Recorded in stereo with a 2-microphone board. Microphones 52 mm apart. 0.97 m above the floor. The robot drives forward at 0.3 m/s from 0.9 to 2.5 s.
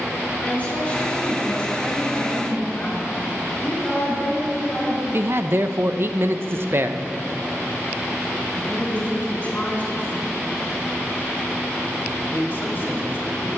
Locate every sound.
0.4 s a woman speaking: 20° left (ahead or behind), 4 m
5.1 s a man speaking: 45° right (ahead or behind), 0.6 m
8.5 s a woman speaking: 25° left (ahead or behind), 3.5 m
12.3 s a man speaking: 40° left (ahead or behind), 1.9 m